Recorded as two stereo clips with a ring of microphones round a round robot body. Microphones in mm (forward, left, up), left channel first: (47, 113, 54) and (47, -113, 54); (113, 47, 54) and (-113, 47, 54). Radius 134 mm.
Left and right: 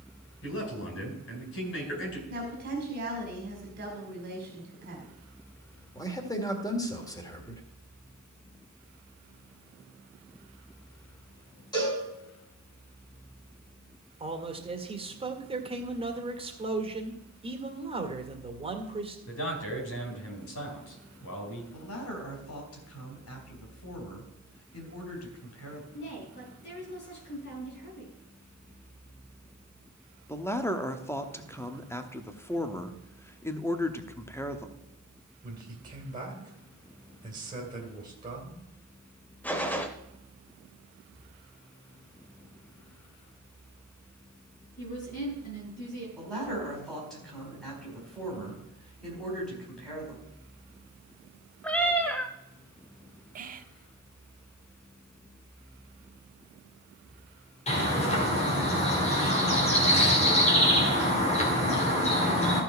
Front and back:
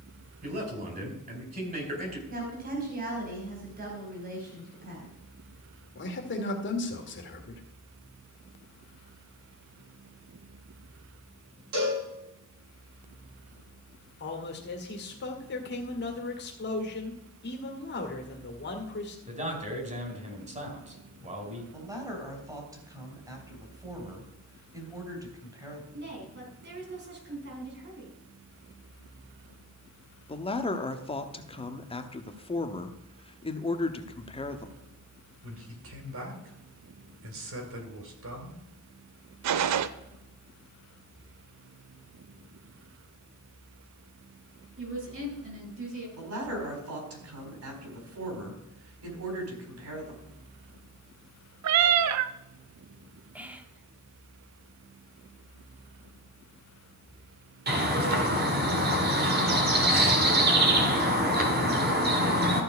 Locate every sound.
0.4 s a man speaking: 130° left, 4.5 m
2.3 s a woman speaking: 135° right, 2.5 m
6.0 s a man speaking: 20° left, 1.9 m
11.7 s a cowbell: 165° left, 5.5 m
14.2 s a man speaking: 30° right, 1.9 m
19.3 s a man speaking: 120° left, 3.5 m
21.7 s a man speaking: 105° left, 3 m
25.9 s a woman speaking: 140° left, 4 m
30.3 s a man speaking: 25° left, 1.0 m
35.4 s a man speaking: 160° right, 2.5 m
39.4 s a gunshot: 175° left, 0.5 m
44.8 s a woman speaking: 150° left, 6.5 m
46.2 s a man speaking: straight behind, 4.5 m
51.6 s a cat meowing: 175° left, 0.5 m
53.4 s whispering: 100° right, 0.8 m
57.7 s a bird: 150° left, 2.5 m